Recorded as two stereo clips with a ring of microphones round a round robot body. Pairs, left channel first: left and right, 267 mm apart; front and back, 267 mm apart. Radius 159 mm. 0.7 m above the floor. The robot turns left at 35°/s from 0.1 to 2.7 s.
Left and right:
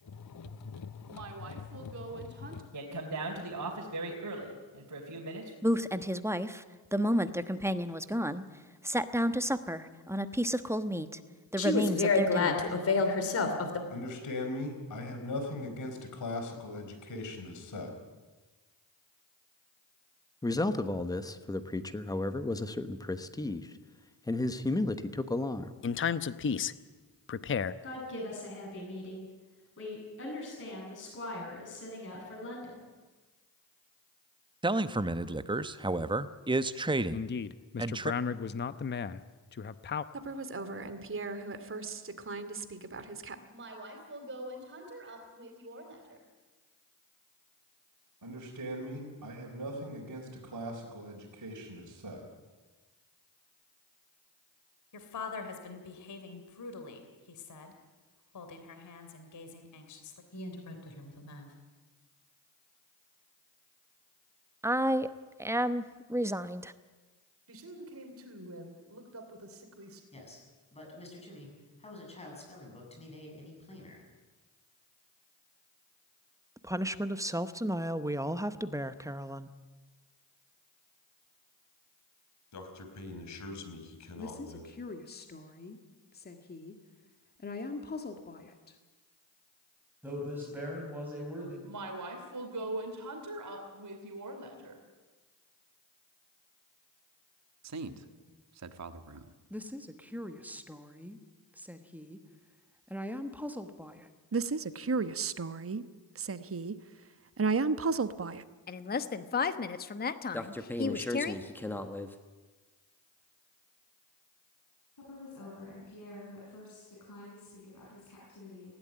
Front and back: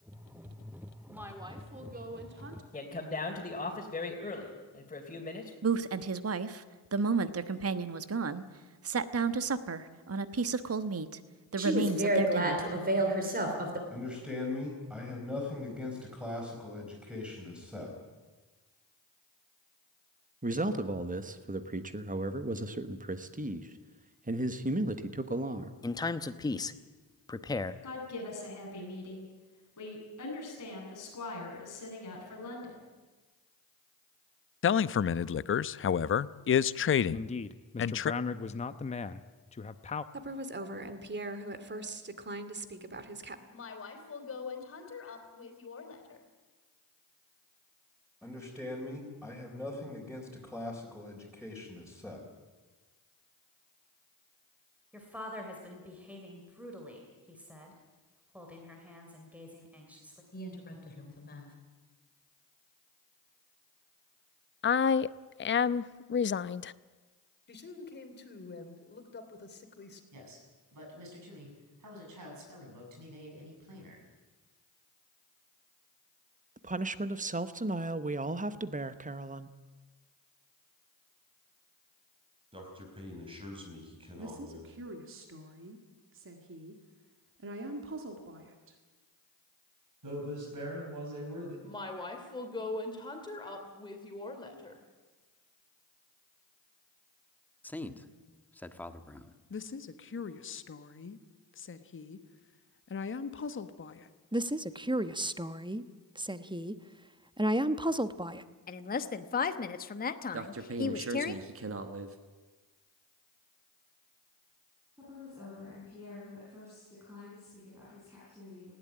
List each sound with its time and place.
1.1 s a woman speaking: 95° right, 2.5 m; by 2.6 s 145° right, 2.5 m
2.7 s a man speaking: 65° right, 3 m
5.6 s a woman speaking: 170° right, 1.2 m
11.6 s a woman speaking: 120° left, 3 m
13.9 s a man speaking: 95° left, 4.5 m
20.4 s a man speaking: 155° left, 1.2 m
25.8 s a man speaking: 70° left, 0.8 m
27.8 s a woman speaking: 40° left, 9 m
34.6 s a man speaking: 20° right, 0.7 m
37.1 s a man speaking: 55° left, 0.6 m
40.1 s a woman speaking: 130° right, 2 m
43.5 s a woman speaking: 35° right, 3.5 m
48.2 s a man speaking: 95° right, 4 m
54.9 s a woman speaking: 95° left, 2.5 m
60.3 s a woman speaking: 60° left, 3.5 m
64.6 s a woman speaking: 15° right, 0.7 m
67.5 s a man speaking: 50° right, 2.5 m
70.1 s a man speaking: 155° left, 8 m
76.6 s a woman speaking: 155° right, 1.0 m
82.5 s a man speaking: 105° left, 4 m
84.2 s a woman speaking: 140° left, 1.8 m
90.0 s a man speaking: 175° right, 4.5 m
91.6 s a woman speaking: 75° right, 2.5 m
97.6 s a man speaking: 85° right, 1.5 m
99.5 s a woman speaking: 10° right, 1.4 m
104.3 s a woman speaking: 110° right, 1.0 m
108.7 s a woman speaking: 45° left, 1.1 m
110.3 s a man speaking: 170° left, 1.2 m
115.0 s a woman speaking: 100° left, 6.5 m